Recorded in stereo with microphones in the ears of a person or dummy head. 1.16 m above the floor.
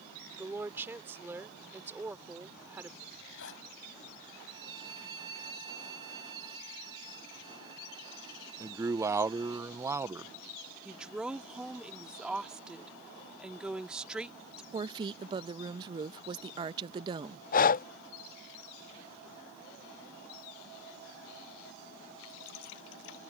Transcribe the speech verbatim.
The Lord Chancellor, its oracle, had a It grew louder and louder. He drove home exhausted, and going straight... Four feet above the room's roof was the arch of the dome.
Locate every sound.
0.4 s a woman speaking: 10° right (ahead or behind)
3.0 s a zipper: 75° left (ahead or behind)
4.5 s a violin: 25° right (ahead or behind)
8.6 s a man speaking: 15° right (ahead or behind)
10.8 s a woman speaking: 5° right (ahead or behind)
14.7 s a woman speaking: 25° right (ahead or behind)
17.5 s breathing: 40° left (ahead or behind)
22.2 s dripping: 80° left